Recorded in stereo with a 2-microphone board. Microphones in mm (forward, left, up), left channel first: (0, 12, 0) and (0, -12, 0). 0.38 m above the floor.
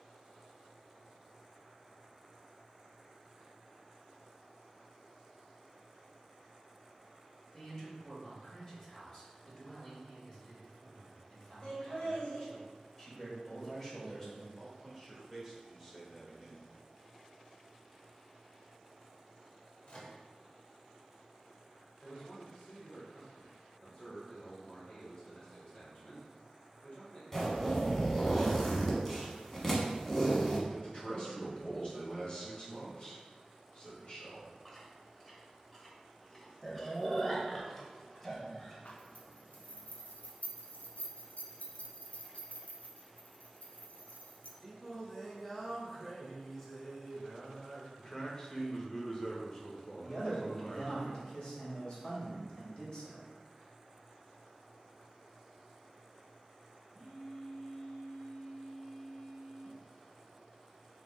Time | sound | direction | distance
7.5 | a man speaking | 25° left (ahead or behind) | 1.5 m
11.6 | laughter | 35° left (ahead or behind) | 1.2 m
13.0 | a man speaking | 20° left (ahead or behind) | 1.4 m
14.6 | a man speaking | 10° left (ahead or behind) | 0.8 m
19.9 | a microwave | 40° left (ahead or behind) | 0.9 m
22.0 | a man speaking | 40° left (ahead or behind) | 1.1 m
27.3 | a zipper | 15° left (ahead or behind) | 1.0 m
30.7 | a man speaking | 40° left (ahead or behind) | 1.8 m
34.6 | chewing | 15° left (ahead or behind) | 0.8 m
38.9 | a zipper | 70° left (ahead or behind) | 0.8 m
44.6 | singing | 10° left (ahead or behind) | 0.8 m
48.0 | a man speaking | 25° left (ahead or behind) | 0.9 m
50.0 | a man speaking | 35° left (ahead or behind) | 1.6 m
56.9 | a phone buzzing | 10° left (ahead or behind) | 1.6 m